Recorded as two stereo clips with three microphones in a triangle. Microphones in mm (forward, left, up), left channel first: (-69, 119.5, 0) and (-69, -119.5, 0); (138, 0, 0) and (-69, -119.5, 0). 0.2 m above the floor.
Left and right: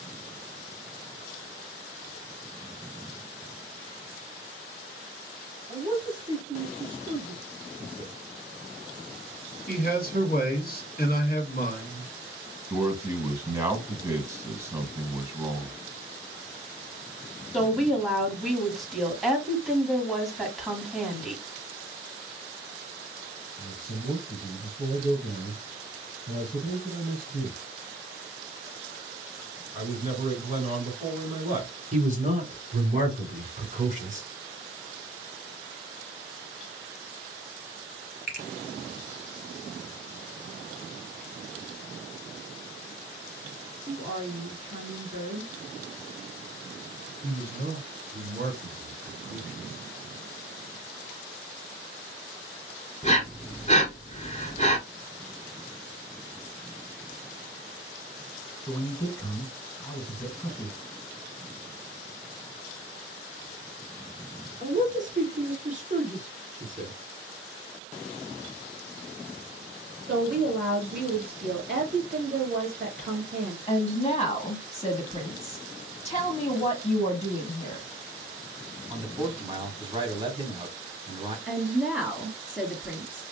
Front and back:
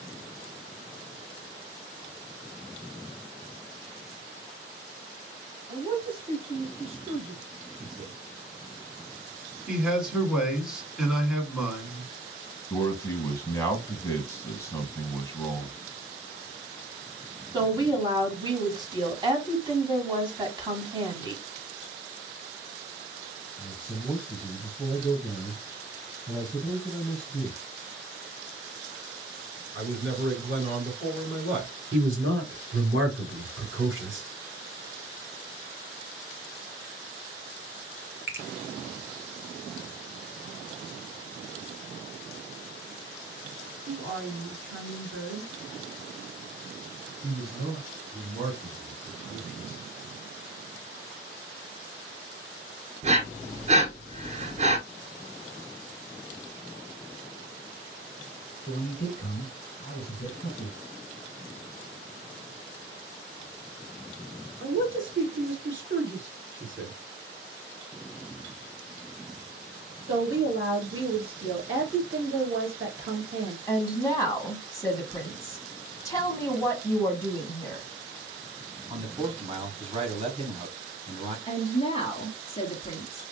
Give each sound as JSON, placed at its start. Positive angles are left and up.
{"t": 5.7, "sound": "a man speaking", "azimuth_deg": -130, "distance_m": 1.0}
{"t": 9.7, "sound": "a man speaking", "azimuth_deg": 125, "distance_m": 1.5}
{"t": 12.7, "sound": "a man speaking", "azimuth_deg": -30, "distance_m": 1.3}
{"t": 17.5, "sound": "a woman speaking", "azimuth_deg": 180, "distance_m": 1.3}
{"t": 23.6, "sound": "a man speaking", "azimuth_deg": -90, "distance_m": 1.1}
{"t": 29.7, "sound": "a man speaking", "azimuth_deg": -145, "distance_m": 2.5}
{"t": 31.9, "sound": "a man speaking", "azimuth_deg": -140, "distance_m": 2.5}
{"t": 38.3, "sound": "a finger snap", "azimuth_deg": -125, "distance_m": 1.7}
{"t": 43.9, "sound": "a woman speaking", "azimuth_deg": -150, "distance_m": 3.0}
{"t": 47.2, "sound": "a man speaking", "azimuth_deg": -105, "distance_m": 2.0}
{"t": 53.0, "sound": "breathing", "azimuth_deg": 150, "distance_m": 1.0}
{"t": 58.7, "sound": "a man speaking", "azimuth_deg": 30, "distance_m": 1.6}
{"t": 64.6, "sound": "a man speaking", "azimuth_deg": -140, "distance_m": 2.0}
{"t": 70.1, "sound": "a woman speaking", "azimuth_deg": -135, "distance_m": 3.0}
{"t": 73.7, "sound": "a woman speaking", "azimuth_deg": 90, "distance_m": 1.1}
{"t": 78.9, "sound": "a man speaking", "azimuth_deg": -130, "distance_m": 1.2}
{"t": 81.5, "sound": "a woman speaking", "azimuth_deg": 0, "distance_m": 1.7}